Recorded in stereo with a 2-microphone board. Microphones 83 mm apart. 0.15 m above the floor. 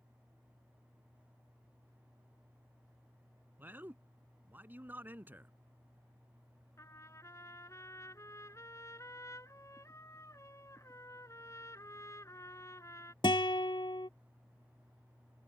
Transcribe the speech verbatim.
Well, why do you not enter?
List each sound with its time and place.
3.6 s a man speaking: 25° right (ahead or behind)
6.8 s a trumpet: 40° left (ahead or behind)
13.2 s a guitar: 80° left